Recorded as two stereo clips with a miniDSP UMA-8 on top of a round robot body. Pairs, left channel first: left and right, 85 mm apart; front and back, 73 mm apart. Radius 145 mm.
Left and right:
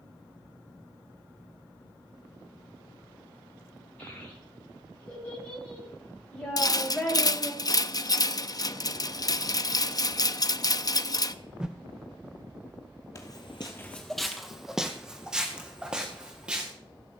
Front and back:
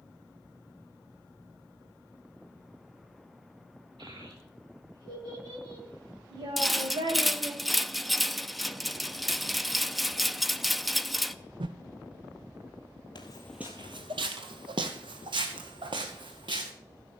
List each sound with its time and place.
4.0 s a child speaking: 165° left, 6 m; by 7.6 s 175° left, 1.5 m
6.6 s a rattle: 90° left, 0.8 m
11.6 s a whoosh: 170° right, 0.5 m
13.2 s footsteps: 35° left, 0.6 m; by 16.7 s 170° right, 2.5 m